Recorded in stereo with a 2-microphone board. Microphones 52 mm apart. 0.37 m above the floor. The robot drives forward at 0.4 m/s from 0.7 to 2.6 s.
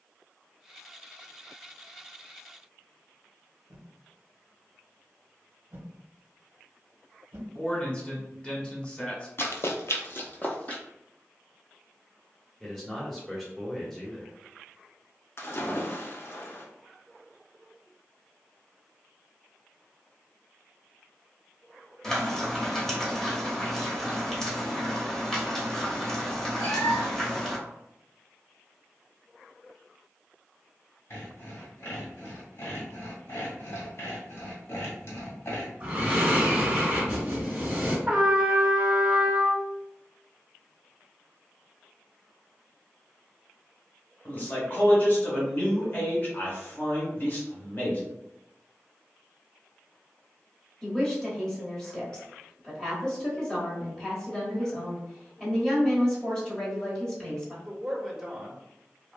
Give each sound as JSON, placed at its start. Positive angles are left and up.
{"t": 3.7, "sound": "a whoosh", "side_deg": -50, "distance_m": 0.5}
{"t": 7.5, "sound": "a man speaking", "side_deg": 20, "distance_m": 0.9}
{"t": 9.4, "sound": "running footsteps", "side_deg": 55, "distance_m": 0.7}
{"t": 12.6, "sound": "a man speaking", "side_deg": 5, "distance_m": 0.9}
{"t": 15.4, "sound": "a splash", "side_deg": 50, "distance_m": 0.6}
{"t": 22.0, "sound": "frying", "side_deg": 10, "distance_m": 0.8}
{"t": 26.6, "sound": "a cat meowing", "side_deg": 75, "distance_m": 1.1}
{"t": 31.1, "sound": "sawing", "side_deg": 55, "distance_m": 1.8}
{"t": 35.8, "sound": "breathing", "side_deg": -20, "distance_m": 1.1}
{"t": 38.1, "sound": "a trumpet", "side_deg": -25, "distance_m": 0.7}
{"t": 44.2, "sound": "a man speaking", "side_deg": 35, "distance_m": 1.1}
{"t": 50.8, "sound": "a woman speaking", "side_deg": 10, "distance_m": 1.3}
{"t": 57.6, "sound": "a man speaking", "side_deg": -10, "distance_m": 0.8}